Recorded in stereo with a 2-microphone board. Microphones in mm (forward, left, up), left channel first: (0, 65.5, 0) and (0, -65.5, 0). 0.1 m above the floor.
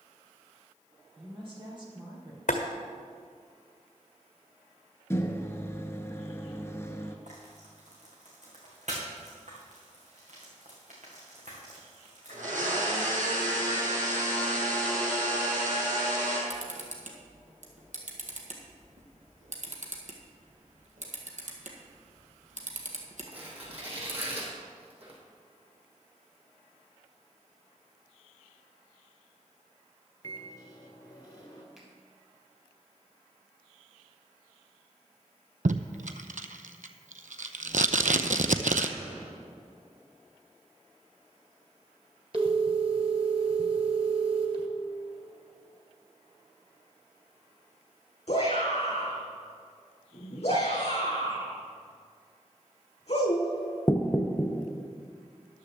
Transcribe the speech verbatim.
You must ask Margaret.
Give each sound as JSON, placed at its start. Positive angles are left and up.
{"t": 1.2, "sound": "a woman speaking", "side_deg": -45, "distance_m": 4.0}
{"t": 2.5, "sound": "boiling", "side_deg": 65, "distance_m": 1.6}
{"t": 5.1, "sound": "a microwave", "side_deg": 20, "distance_m": 0.9}
{"t": 7.3, "sound": "frying", "side_deg": -65, "distance_m": 4.0}
{"t": 12.3, "sound": "a blender", "side_deg": -70, "distance_m": 3.5}
{"t": 16.5, "sound": "a camera shutter", "side_deg": -70, "distance_m": 1.8}
{"t": 23.3, "sound": "tearing paper", "side_deg": -50, "distance_m": 4.0}
{"t": 30.2, "sound": "a microwave", "side_deg": 30, "distance_m": 1.6}
{"t": 31.8, "sound": "a finger snap", "side_deg": 0, "distance_m": 3.0}
{"t": 35.6, "sound": "tape being pulled", "side_deg": -75, "distance_m": 0.6}
{"t": 42.3, "sound": "a phone ringing", "side_deg": -45, "distance_m": 1.5}
{"t": 48.3, "sound": "a shout", "side_deg": 50, "distance_m": 5.0}
{"t": 53.9, "sound": "knocking", "side_deg": 15, "distance_m": 0.9}